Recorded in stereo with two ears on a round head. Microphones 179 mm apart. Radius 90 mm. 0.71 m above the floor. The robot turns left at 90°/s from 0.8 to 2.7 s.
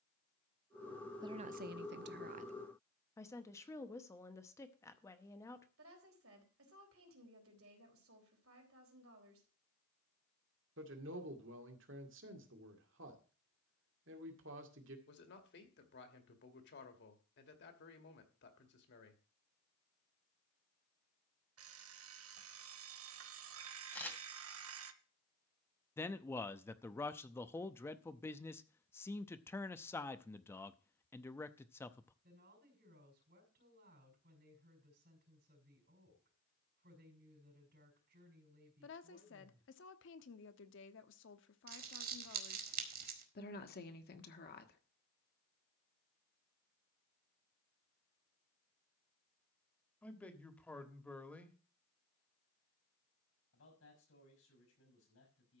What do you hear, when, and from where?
1.2 s a woman speaking: 20° right, 0.7 m; by 2.5 s 140° right, 0.7 m
3.2 s a woman speaking: 15° left (ahead or behind), 1.0 m
5.8 s a woman speaking: 75° right (ahead or behind), 4 m
10.8 s a man speaking: 70° right (ahead or behind), 2 m
15.1 s a man speaking: 60° left (ahead or behind), 2 m
21.6 s an alarm clock: 80° right, 1.1 m
23.9 s a camera shutter: 10° left (ahead or behind), 2.0 m
26.0 s a man speaking: 10° left (ahead or behind), 0.6 m
32.2 s a woman speaking: 50° right (ahead or behind), 5 m
38.8 s a woman speaking: 65° left (ahead or behind), 1.0 m
41.7 s crumpling: 50° right (ahead or behind), 2 m
43.4 s a woman speaking: 50° left (ahead or behind), 1.5 m
50.0 s a man speaking: 5° left (ahead or behind), 1.5 m
53.5 s a man speaking: 70° left (ahead or behind), 6 m